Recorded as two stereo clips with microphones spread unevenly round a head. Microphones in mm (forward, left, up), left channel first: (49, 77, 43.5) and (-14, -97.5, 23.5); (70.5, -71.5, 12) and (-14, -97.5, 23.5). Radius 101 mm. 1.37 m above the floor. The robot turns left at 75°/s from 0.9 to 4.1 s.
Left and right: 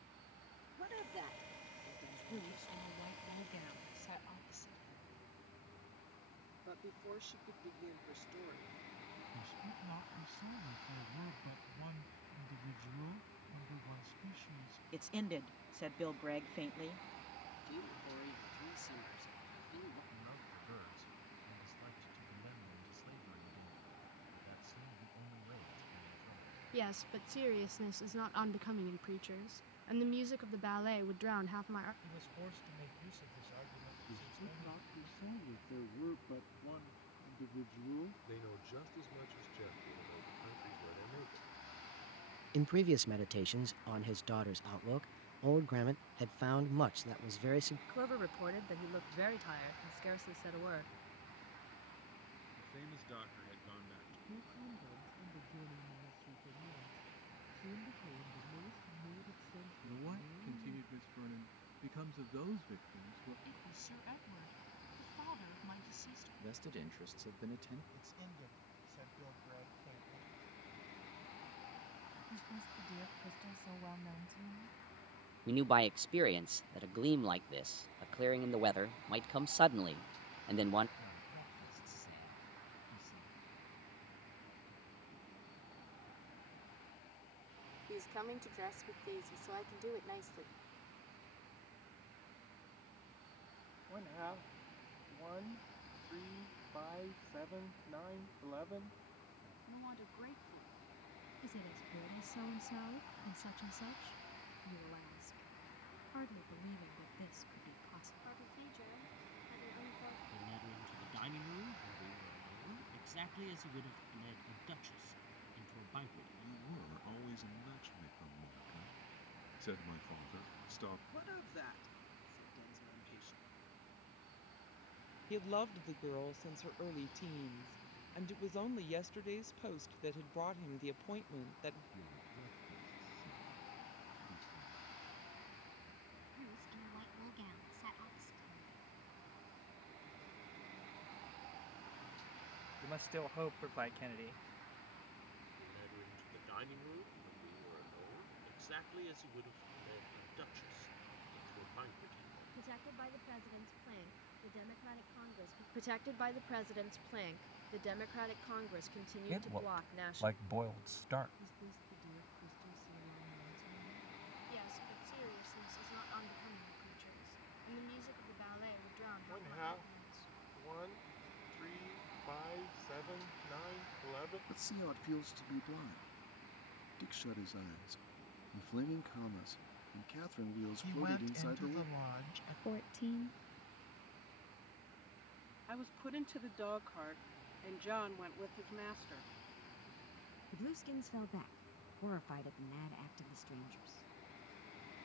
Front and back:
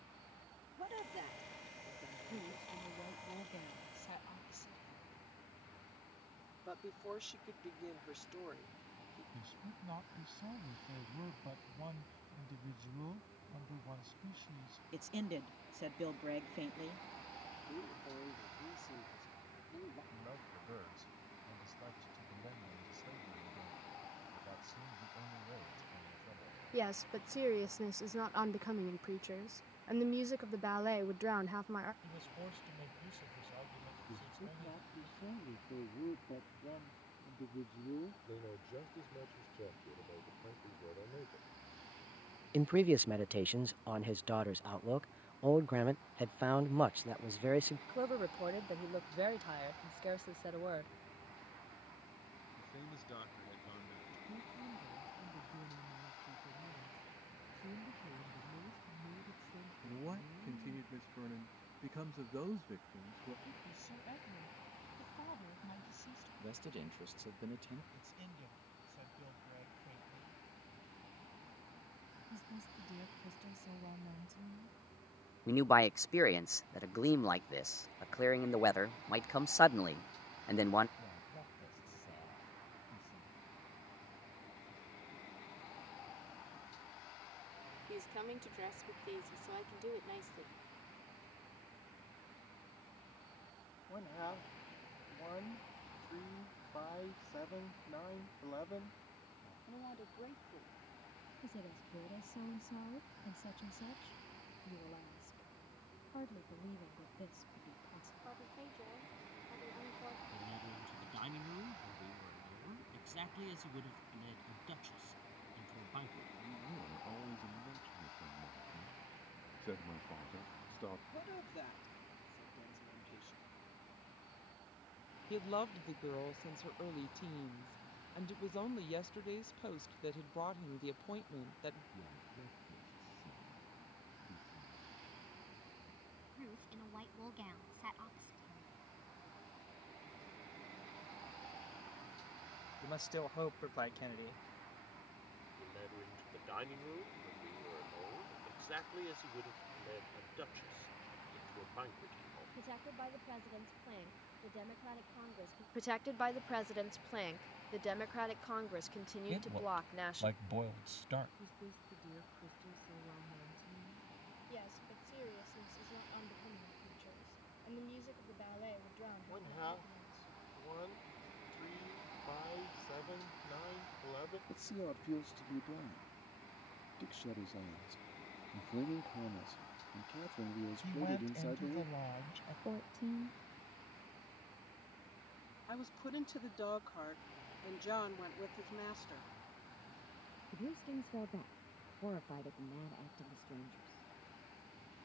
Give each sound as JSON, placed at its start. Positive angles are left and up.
{"t": 0.8, "sound": "a woman speaking", "azimuth_deg": -155}
{"t": 2.3, "sound": "a woman speaking", "azimuth_deg": 145}
{"t": 6.7, "sound": "a woman speaking", "azimuth_deg": -75}
{"t": 9.3, "sound": "a man speaking", "azimuth_deg": -125}
{"t": 14.9, "sound": "a man speaking", "azimuth_deg": 165}
{"t": 17.6, "sound": "a man speaking", "azimuth_deg": 85}
{"t": 20.1, "sound": "a man speaking", "azimuth_deg": -120}
{"t": 26.7, "sound": "a woman speaking", "azimuth_deg": -105}
{"t": 32.0, "sound": "a man speaking", "azimuth_deg": -155}
{"t": 34.1, "sound": "a man speaking", "azimuth_deg": 55}
{"t": 38.3, "sound": "a man speaking", "azimuth_deg": 80}
{"t": 42.5, "sound": "a man speaking", "azimuth_deg": -90}
{"t": 47.9, "sound": "a woman speaking", "azimuth_deg": -130}
{"t": 52.6, "sound": "a man speaking", "azimuth_deg": -25}
{"t": 54.3, "sound": "a woman speaking", "azimuth_deg": 180}
{"t": 59.8, "sound": "a man speaking", "azimuth_deg": -105}
{"t": 63.5, "sound": "a woman speaking", "azimuth_deg": 60}
{"t": 66.4, "sound": "a man speaking", "azimuth_deg": -150}
{"t": 67.9, "sound": "a man speaking", "azimuth_deg": 175}
{"t": 72.3, "sound": "a woman speaking", "azimuth_deg": 165}
{"t": 75.5, "sound": "a man speaking", "azimuth_deg": -45}
{"t": 81.0, "sound": "a man speaking", "azimuth_deg": 75}
{"t": 87.9, "sound": "a woman speaking", "azimuth_deg": 175}
{"t": 93.9, "sound": "a man speaking", "azimuth_deg": -30}
{"t": 99.7, "sound": "a woman speaking", "azimuth_deg": 60}
{"t": 101.4, "sound": "a woman speaking", "azimuth_deg": 60}
{"t": 108.2, "sound": "a woman speaking", "azimuth_deg": 115}
{"t": 110.3, "sound": "a man speaking", "azimuth_deg": -170}
{"t": 116.4, "sound": "a man speaking", "azimuth_deg": 100}
{"t": 121.1, "sound": "a woman speaking", "azimuth_deg": 50}
{"t": 125.3, "sound": "a woman speaking", "azimuth_deg": 15}
{"t": 131.9, "sound": "a man speaking", "azimuth_deg": 45}
{"t": 136.4, "sound": "a woman speaking", "azimuth_deg": -90}
{"t": 142.8, "sound": "a man speaking", "azimuth_deg": -30}
{"t": 145.6, "sound": "a man speaking", "azimuth_deg": -95}
{"t": 152.6, "sound": "a woman speaking", "azimuth_deg": -140}
{"t": 155.8, "sound": "a woman speaking", "azimuth_deg": -75}
{"t": 159.3, "sound": "a man speaking", "azimuth_deg": 170}
{"t": 161.4, "sound": "a woman speaking", "azimuth_deg": -90}
{"t": 164.5, "sound": "a woman speaking", "azimuth_deg": 55}
{"t": 169.3, "sound": "a man speaking", "azimuth_deg": -15}
{"t": 174.5, "sound": "a man speaking", "azimuth_deg": 70}
{"t": 180.8, "sound": "a woman speaking", "azimuth_deg": 60}
{"t": 182.7, "sound": "a woman speaking", "azimuth_deg": 125}
{"t": 185.7, "sound": "a woman speaking", "azimuth_deg": -25}
{"t": 190.5, "sound": "a woman speaking", "azimuth_deg": 85}